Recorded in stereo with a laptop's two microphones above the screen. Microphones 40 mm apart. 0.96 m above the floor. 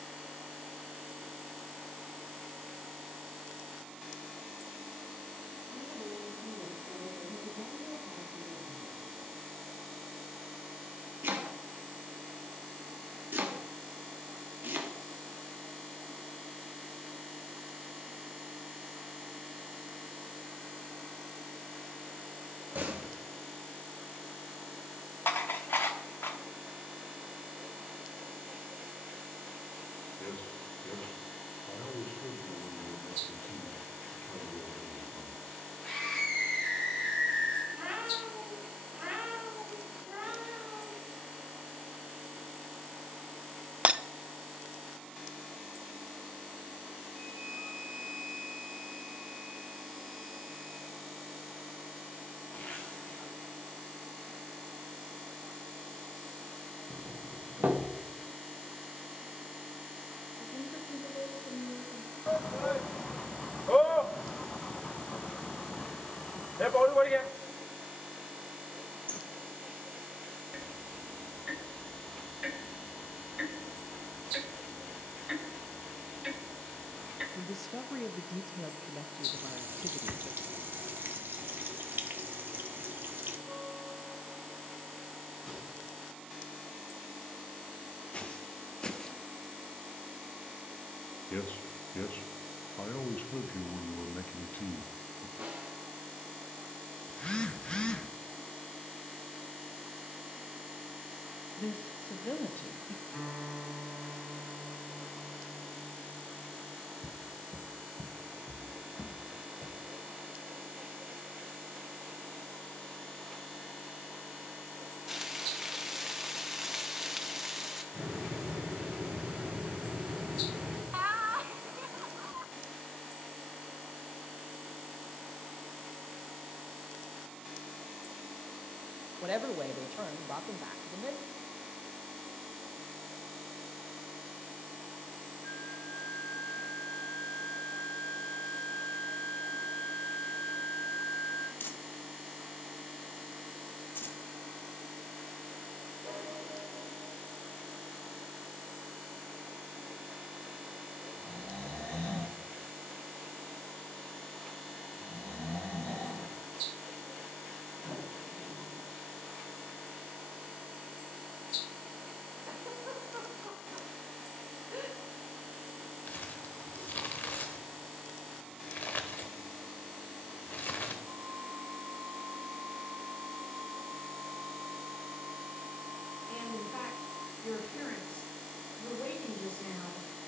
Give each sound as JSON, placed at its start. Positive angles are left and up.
{"t": 5.7, "sound": "a woman speaking", "side_deg": 15, "distance_m": 7.5}
{"t": 11.2, "sound": "chopping", "side_deg": -65, "distance_m": 1.5}
{"t": 22.8, "sound": "a door slam", "side_deg": -50, "distance_m": 1.3}
{"t": 25.3, "sound": "dishes clattering", "side_deg": 70, "distance_m": 1.0}
{"t": 30.2, "sound": "a man speaking", "side_deg": 75, "distance_m": 3.5}
{"t": 35.8, "sound": "a scream", "side_deg": 20, "distance_m": 4.0}
{"t": 37.7, "sound": "a cat meowing", "side_deg": -35, "distance_m": 5.0}
{"t": 43.9, "sound": "breaking glass", "side_deg": -35, "distance_m": 0.6}
{"t": 47.1, "sound": "a flute", "side_deg": 5, "distance_m": 3.0}
{"t": 52.5, "sound": "a zipper", "side_deg": 55, "distance_m": 2.5}
{"t": 56.9, "sound": "a doorbell", "side_deg": -50, "distance_m": 2.0}
{"t": 60.4, "sound": "a woman speaking", "side_deg": 65, "distance_m": 2.0}
{"t": 62.3, "sound": "a shout", "side_deg": 15, "distance_m": 0.6}
{"t": 69.1, "sound": "a bird", "side_deg": 40, "distance_m": 1.6}
{"t": 70.5, "sound": "ticking", "side_deg": -20, "distance_m": 1.4}
{"t": 77.3, "sound": "a man speaking", "side_deg": 5, "distance_m": 0.7}
{"t": 79.3, "sound": "a running tap", "side_deg": -65, "distance_m": 1.1}
{"t": 83.5, "sound": "a guitar", "side_deg": 10, "distance_m": 5.0}
{"t": 85.5, "sound": "a microwave", "side_deg": 5, "distance_m": 7.0}
{"t": 88.1, "sound": "footsteps", "side_deg": 35, "distance_m": 1.4}
{"t": 91.3, "sound": "a man speaking", "side_deg": 45, "distance_m": 0.8}
{"t": 95.4, "sound": "a snare drum", "side_deg": -50, "distance_m": 3.5}
{"t": 97.1, "sound": "a phone buzzing", "side_deg": 25, "distance_m": 0.9}
{"t": 101.6, "sound": "a woman speaking", "side_deg": 55, "distance_m": 1.1}
{"t": 103.1, "sound": "a guitar", "side_deg": 35, "distance_m": 3.5}
{"t": 107.0, "sound": "footsteps", "side_deg": -40, "distance_m": 1.3}
{"t": 109.6, "sound": "hammering", "side_deg": 65, "distance_m": 6.0}
{"t": 115.1, "sound": "frying", "side_deg": -5, "distance_m": 1.4}
{"t": 117.9, "sound": "a hiss", "side_deg": -40, "distance_m": 5.5}
{"t": 120.9, "sound": "laughter", "side_deg": -45, "distance_m": 0.5}
{"t": 129.2, "sound": "a man speaking", "side_deg": -25, "distance_m": 0.7}
{"t": 135.4, "sound": "a flute", "side_deg": 60, "distance_m": 0.6}
{"t": 141.6, "sound": "crumpling", "side_deg": 65, "distance_m": 0.7}
{"t": 146.0, "sound": "a piano", "side_deg": -80, "distance_m": 3.0}
{"t": 151.1, "sound": "snoring", "side_deg": 45, "distance_m": 5.0}
{"t": 157.8, "sound": "a sliding door", "side_deg": 30, "distance_m": 6.5}
{"t": 162.4, "sound": "a giggle", "side_deg": -80, "distance_m": 3.0}
{"t": 166.1, "sound": "crumpling", "side_deg": 50, "distance_m": 1.1}
{"t": 171.1, "sound": "a flute", "side_deg": -50, "distance_m": 0.7}
{"t": 176.3, "sound": "a woman speaking", "side_deg": 45, "distance_m": 2.5}